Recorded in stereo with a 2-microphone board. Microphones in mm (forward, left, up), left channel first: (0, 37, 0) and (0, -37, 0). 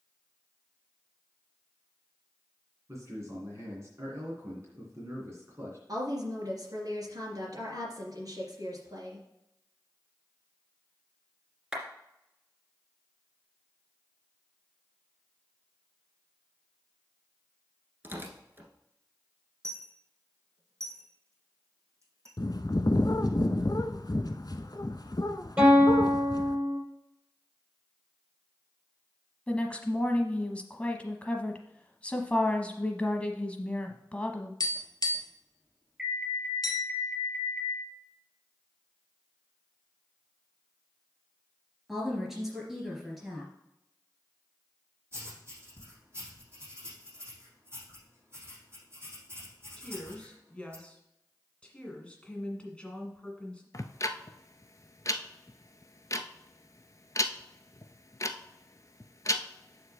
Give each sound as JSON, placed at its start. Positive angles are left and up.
{"t": 2.9, "sound": "a man speaking", "side_deg": -40, "distance_m": 2.5}
{"t": 5.9, "sound": "a woman speaking", "side_deg": -55, "distance_m": 3.0}
{"t": 11.7, "sound": "a clap", "side_deg": -10, "distance_m": 2.5}
{"t": 18.0, "sound": "tearing paper", "side_deg": -25, "distance_m": 1.4}
{"t": 19.6, "sound": "a dropped coin", "side_deg": -40, "distance_m": 1.9}
{"t": 22.4, "sound": "a bird", "side_deg": 60, "distance_m": 0.7}
{"t": 25.6, "sound": "a guitar", "side_deg": -25, "distance_m": 4.5}
{"t": 29.5, "sound": "a woman speaking", "side_deg": 15, "distance_m": 1.0}
{"t": 34.6, "sound": "tapping", "side_deg": 60, "distance_m": 1.1}
{"t": 36.0, "sound": "an alarm", "side_deg": -15, "distance_m": 4.0}
{"t": 41.9, "sound": "a woman speaking", "side_deg": -5, "distance_m": 2.5}
{"t": 45.1, "sound": "writing", "side_deg": -35, "distance_m": 4.0}
{"t": 49.8, "sound": "a woman speaking", "side_deg": 15, "distance_m": 1.7}
{"t": 53.7, "sound": "ticking", "side_deg": 45, "distance_m": 0.6}